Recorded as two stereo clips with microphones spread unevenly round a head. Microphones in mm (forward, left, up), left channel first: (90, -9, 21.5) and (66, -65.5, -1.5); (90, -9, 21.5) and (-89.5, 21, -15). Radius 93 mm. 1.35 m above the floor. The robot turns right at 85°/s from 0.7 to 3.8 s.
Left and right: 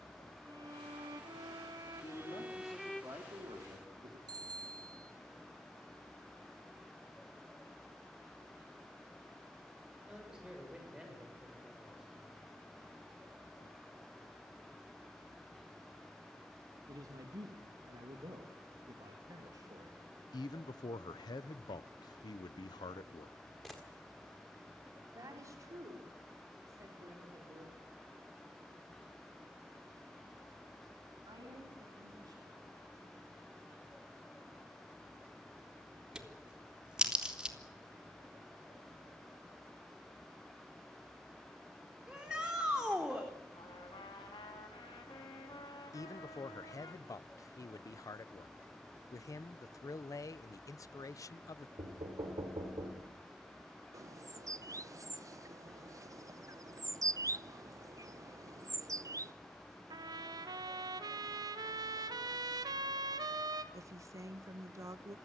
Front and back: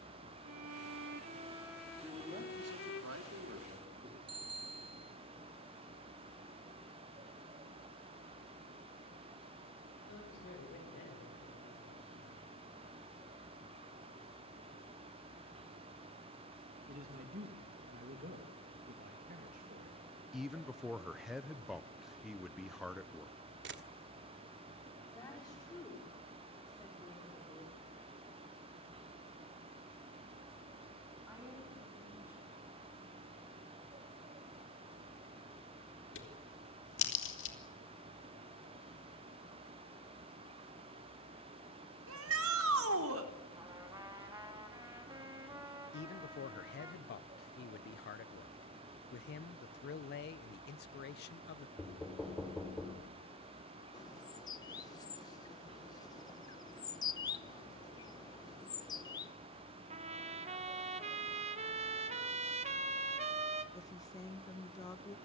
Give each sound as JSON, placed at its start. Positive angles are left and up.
{"t": 0.4, "sound": "a violin", "azimuth_deg": 170, "distance_m": 1.6}
{"t": 2.0, "sound": "a man speaking", "azimuth_deg": 85, "distance_m": 3.0}
{"t": 4.3, "sound": "a bicycle bell", "azimuth_deg": -125, "distance_m": 3.5}
{"t": 10.1, "sound": "a man speaking", "azimuth_deg": -35, "distance_m": 7.0}
{"t": 16.9, "sound": "a man speaking", "azimuth_deg": -145, "distance_m": 1.9}
{"t": 20.3, "sound": "a man speaking", "azimuth_deg": 90, "distance_m": 0.7}
{"t": 23.6, "sound": "a camera shutter", "azimuth_deg": 140, "distance_m": 1.5}
{"t": 25.1, "sound": "a woman speaking", "azimuth_deg": -80, "distance_m": 4.0}
{"t": 31.3, "sound": "a woman speaking", "azimuth_deg": -110, "distance_m": 9.5}
{"t": 36.1, "sound": "a crack", "azimuth_deg": -35, "distance_m": 3.0}
{"t": 42.1, "sound": "a shout", "azimuth_deg": 160, "distance_m": 3.5}
{"t": 43.5, "sound": "a trumpet", "azimuth_deg": 100, "distance_m": 3.0}
{"t": 45.9, "sound": "a man speaking", "azimuth_deg": 30, "distance_m": 0.6}
{"t": 51.8, "sound": "knocking", "azimuth_deg": -95, "distance_m": 2.5}
{"t": 53.9, "sound": "a bird", "azimuth_deg": -80, "distance_m": 0.8}
{"t": 59.9, "sound": "a trumpet", "azimuth_deg": -130, "distance_m": 1.3}
{"t": 63.7, "sound": "a woman speaking", "azimuth_deg": -80, "distance_m": 1.2}